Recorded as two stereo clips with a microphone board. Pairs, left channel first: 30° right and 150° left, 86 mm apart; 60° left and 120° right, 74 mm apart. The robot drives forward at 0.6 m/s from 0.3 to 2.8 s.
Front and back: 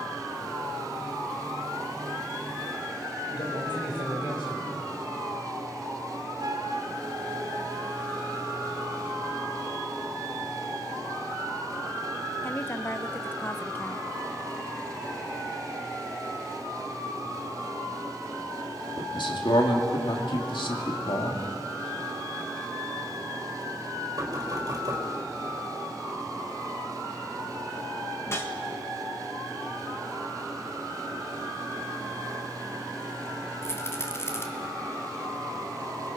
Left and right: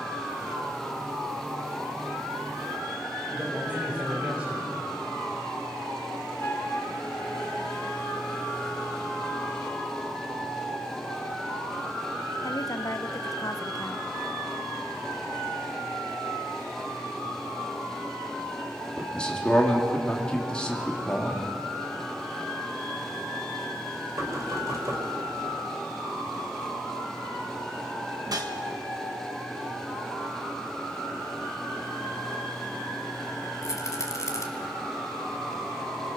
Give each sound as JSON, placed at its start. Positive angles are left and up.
{"t": 3.3, "sound": "a man speaking", "azimuth_deg": -50, "distance_m": 6.0}
{"t": 6.4, "sound": "a flute", "azimuth_deg": 120, "distance_m": 3.0}
{"t": 12.4, "sound": "a woman speaking", "azimuth_deg": 30, "distance_m": 0.6}
{"t": 19.0, "sound": "a man speaking", "azimuth_deg": -15, "distance_m": 2.5}
{"t": 24.2, "sound": "knocking", "azimuth_deg": -165, "distance_m": 4.5}
{"t": 28.2, "sound": "a whoosh", "azimuth_deg": -90, "distance_m": 1.4}
{"t": 33.6, "sound": "a rattle", "azimuth_deg": 25, "distance_m": 1.9}